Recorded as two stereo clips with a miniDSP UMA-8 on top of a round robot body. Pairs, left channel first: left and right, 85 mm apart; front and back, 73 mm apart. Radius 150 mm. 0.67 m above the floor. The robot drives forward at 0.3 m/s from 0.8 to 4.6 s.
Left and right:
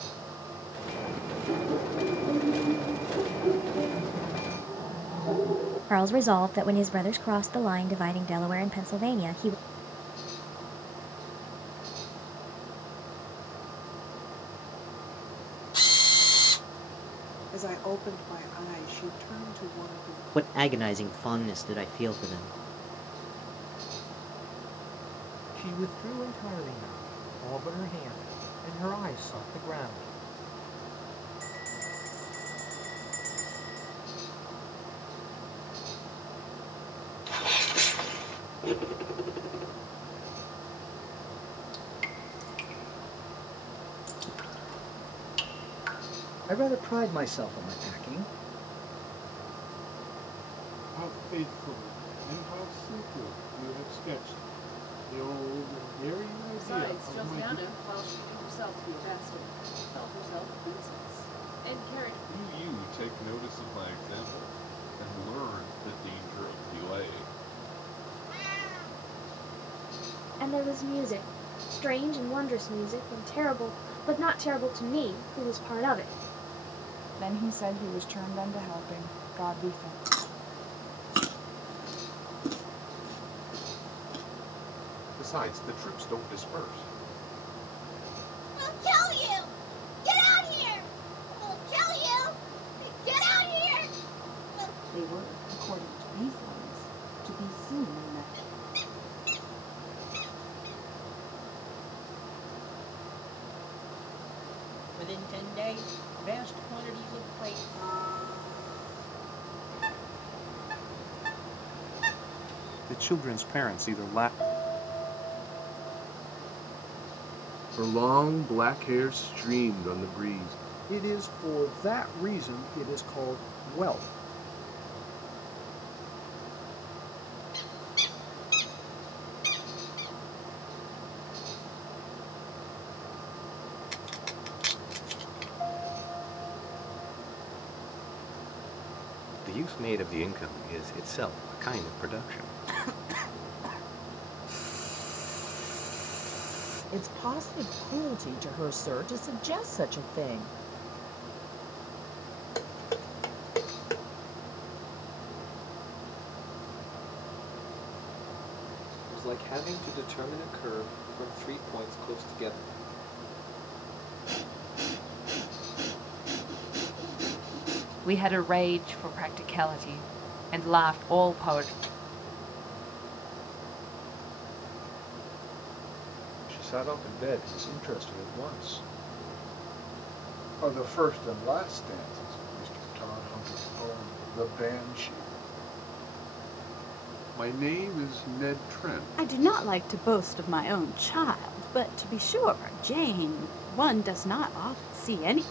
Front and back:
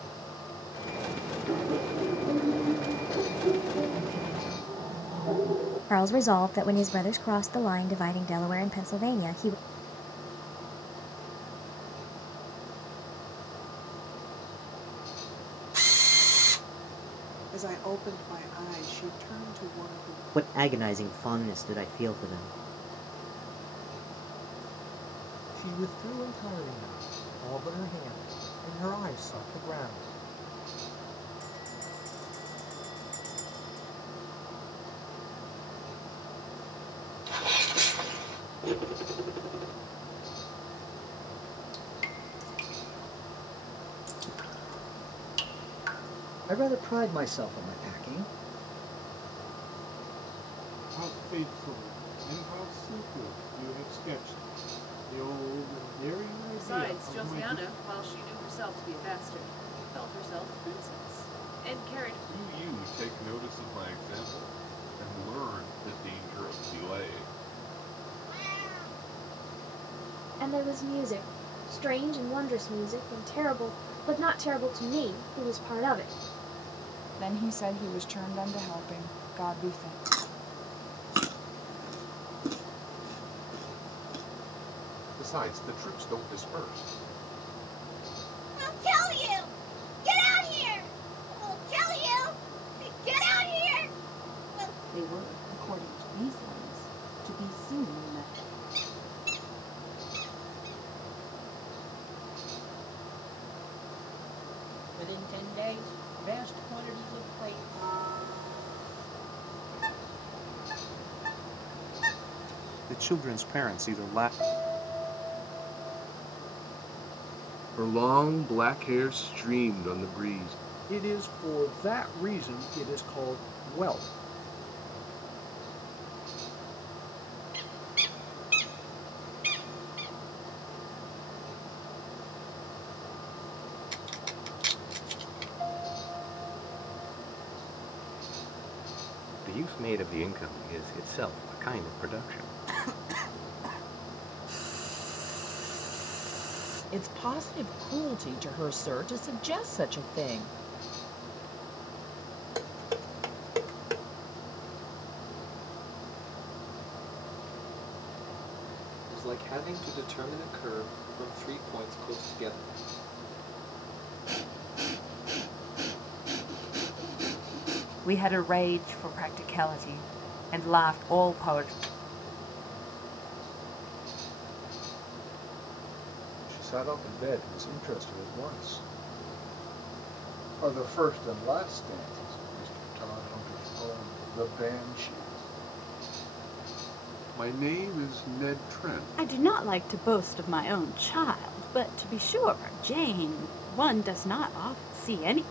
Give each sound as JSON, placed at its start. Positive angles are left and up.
{"t": 1.5, "sound": "laughter", "azimuth_deg": -135, "distance_m": 1.7}
{"t": 5.9, "sound": "a woman speaking", "azimuth_deg": -30, "distance_m": 0.6}
{"t": 15.7, "sound": "a drill", "azimuth_deg": 125, "distance_m": 0.8}
{"t": 17.5, "sound": "a woman speaking", "azimuth_deg": 150, "distance_m": 1.5}
{"t": 20.4, "sound": "a man speaking", "azimuth_deg": 175, "distance_m": 0.6}
{"t": 25.6, "sound": "a man speaking", "azimuth_deg": 25, "distance_m": 0.6}
{"t": 31.4, "sound": "a bell", "azimuth_deg": -175, "distance_m": 2.0}
{"t": 37.3, "sound": "a sneeze", "azimuth_deg": 170, "distance_m": 2.0}
{"t": 38.6, "sound": "cutlery clinking", "azimuth_deg": 160, "distance_m": 1.7}
{"t": 41.5, "sound": "dripping", "azimuth_deg": 170, "distance_m": 1.6}
{"t": 46.5, "sound": "a man speaking", "azimuth_deg": -175, "distance_m": 0.9}
{"t": 51.0, "sound": "a man speaking", "azimuth_deg": -155, "distance_m": 1.5}
{"t": 56.6, "sound": "a woman speaking", "azimuth_deg": 95, "distance_m": 1.6}
{"t": 62.3, "sound": "a man speaking", "azimuth_deg": 120, "distance_m": 1.3}
{"t": 68.3, "sound": "a cat meowing", "azimuth_deg": -170, "distance_m": 1.4}
{"t": 70.4, "sound": "a woman speaking", "azimuth_deg": 165, "distance_m": 1.1}
{"t": 77.2, "sound": "a woman speaking", "azimuth_deg": -70, "distance_m": 0.7}
{"t": 80.0, "sound": "chewing", "azimuth_deg": -145, "distance_m": 1.3}
{"t": 85.2, "sound": "a man speaking", "azimuth_deg": 170, "distance_m": 1.7}
{"t": 88.6, "sound": "a shout", "azimuth_deg": 140, "distance_m": 1.9}
{"t": 94.9, "sound": "a woman speaking", "azimuth_deg": -150, "distance_m": 1.2}
{"t": 98.3, "sound": "a bird", "azimuth_deg": 150, "distance_m": 1.2}
{"t": 105.0, "sound": "a man speaking", "azimuth_deg": 180, "distance_m": 2.0}
{"t": 107.7, "sound": "a bell", "azimuth_deg": 170, "distance_m": 2.5}
{"t": 109.7, "sound": "a bird", "azimuth_deg": -160, "distance_m": 1.5}
{"t": 112.9, "sound": "a man speaking", "azimuth_deg": 145, "distance_m": 0.6}
{"t": 114.4, "sound": "a piano", "azimuth_deg": 130, "distance_m": 1.4}
{"t": 117.8, "sound": "a man speaking", "azimuth_deg": -130, "distance_m": 1.1}
{"t": 120.9, "sound": "a man speaking", "azimuth_deg": 50, "distance_m": 0.6}
{"t": 127.5, "sound": "a bird", "azimuth_deg": 125, "distance_m": 1.1}
{"t": 133.9, "sound": "a crack", "azimuth_deg": -175, "distance_m": 0.8}
{"t": 135.6, "sound": "a piano", "azimuth_deg": 145, "distance_m": 1.8}
{"t": 139.4, "sound": "a man speaking", "azimuth_deg": 165, "distance_m": 0.7}
{"t": 142.7, "sound": "a cough", "azimuth_deg": -145, "distance_m": 1.1}
{"t": 144.5, "sound": "frying", "azimuth_deg": 165, "distance_m": 2.0}
{"t": 146.9, "sound": "a woman speaking", "azimuth_deg": -105, "distance_m": 0.5}
{"t": 152.6, "sound": "dishes clattering", "azimuth_deg": 140, "distance_m": 0.7}
{"t": 159.1, "sound": "a man speaking", "azimuth_deg": 155, "distance_m": 1.7}
{"t": 164.3, "sound": "breathing", "azimuth_deg": -140, "distance_m": 0.7}
{"t": 168.1, "sound": "a woman speaking", "azimuth_deg": -25, "distance_m": 0.7}
{"t": 171.8, "sound": "a microwave", "azimuth_deg": 100, "distance_m": 1.2}
{"t": 176.5, "sound": "a man speaking", "azimuth_deg": -170, "distance_m": 0.9}
{"t": 180.6, "sound": "a man speaking", "azimuth_deg": -175, "distance_m": 2.0}
{"t": 187.3, "sound": "a man speaking", "azimuth_deg": -150, "distance_m": 1.5}
{"t": 189.2, "sound": "a woman speaking", "azimuth_deg": 45, "distance_m": 0.6}